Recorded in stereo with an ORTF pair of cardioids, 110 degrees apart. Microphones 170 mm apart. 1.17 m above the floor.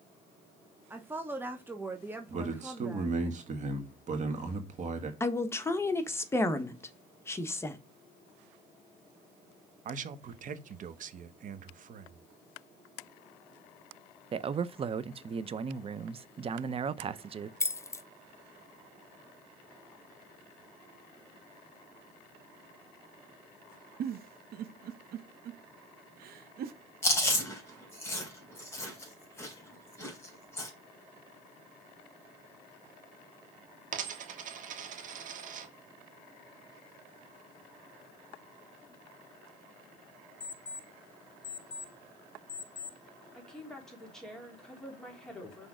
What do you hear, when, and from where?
0.9 s a woman speaking: 10° right, 1.0 m
2.3 s a man speaking: 45° right, 1.7 m
5.2 s a woman speaking: 15° left, 1.2 m
9.8 s a man speaking: 50° right, 1.0 m
14.3 s a man speaking: 35° right, 0.7 m
17.6 s keys jangling: 15° left, 0.6 m
24.0 s a giggle: 65° right, 0.7 m
27.0 s chewing: 15° left, 3 m
33.9 s a dropped coin: 50° right, 1.3 m
40.4 s an alarm clock: 5° left, 4.5 m
43.3 s a woman speaking: 5° left, 3 m